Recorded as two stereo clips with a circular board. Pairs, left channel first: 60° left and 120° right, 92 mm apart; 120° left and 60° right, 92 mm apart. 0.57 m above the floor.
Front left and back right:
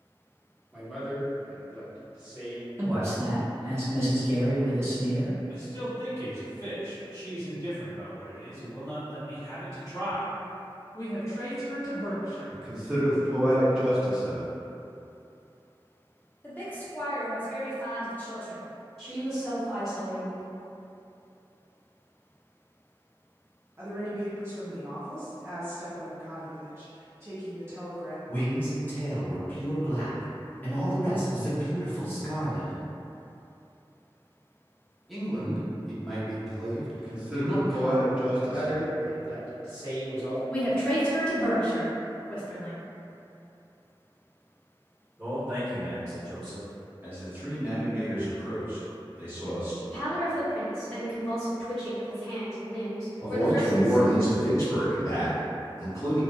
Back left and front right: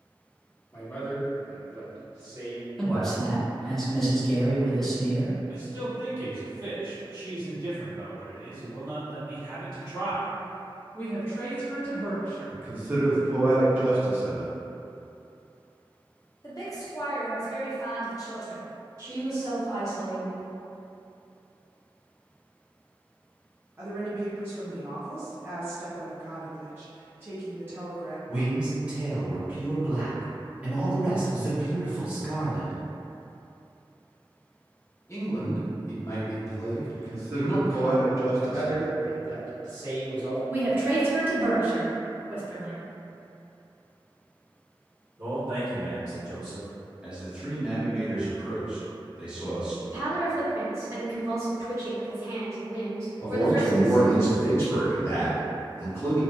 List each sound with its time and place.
0.7 s a man speaking: 155° left, 0.9 m; by 2.7 s 25° right, 1.4 m
2.8 s a man speaking: 155° right, 1.0 m
5.5 s a man speaking: 90° right, 2.0 m
10.9 s a woman speaking: 70° left, 1.5 m
12.5 s a man speaking: 50° right, 0.6 m
16.4 s a woman speaking: 120° left, 0.8 m
19.0 s a woman speaking: 30° right, 1.7 m
23.8 s a woman speaking: 95° right, 0.7 m
28.3 s a man speaking: 5° left, 1.0 m
35.1 s a man speaking: 150° left, 0.8 m
36.9 s a man speaking: 50° right, 0.7 m
38.4 s a man speaking: 75° right, 1.9 m
40.5 s a woman speaking: 15° right, 0.7 m
45.2 s a man speaking: 25° right, 1.0 m
47.0 s a man speaking: 120° right, 0.8 m
49.8 s a woman speaking: 20° right, 1.7 m
53.2 s a man speaking: 85° left, 1.4 m